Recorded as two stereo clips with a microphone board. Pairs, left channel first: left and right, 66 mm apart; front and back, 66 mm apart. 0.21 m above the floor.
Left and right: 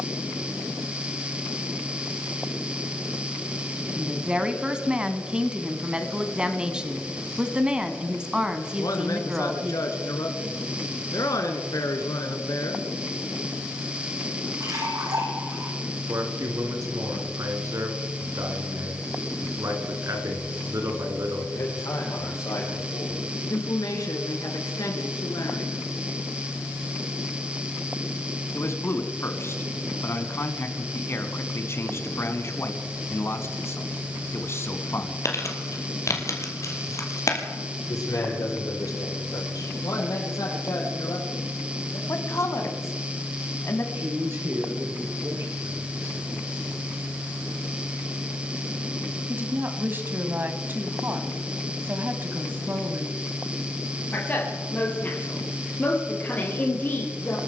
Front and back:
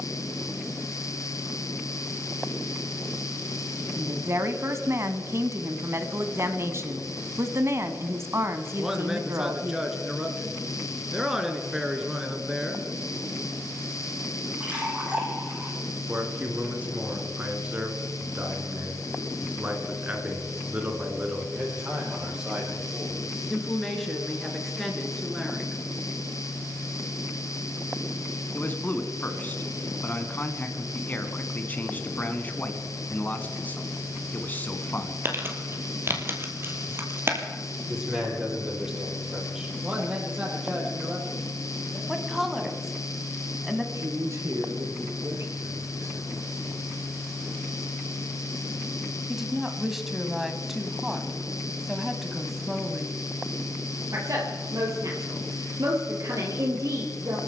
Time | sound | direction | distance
4.0 | a woman speaking | 165° right | 1.4 m
8.8 | a man speaking | 95° left | 2.5 m
14.6 | a splash | 110° right | 7 m
16.1 | a man speaking | 120° right | 3 m
21.5 | a man speaking | 105° left | 7.5 m
23.5 | a woman speaking | 85° left | 3.5 m
28.5 | a man speaking | 50° left | 1.7 m
35.2 | crumpling | 130° left | 2 m
37.9 | a man speaking | 100° left | 7.5 m
39.8 | a man speaking | 105° left | 7.5 m
42.1 | a woman speaking | 95° left | 1.9 m
43.9 | a man speaking | 140° right | 3.5 m
49.3 | a woman speaking | 100° right | 1.6 m
54.1 | a woman speaking | 150° left | 4.5 m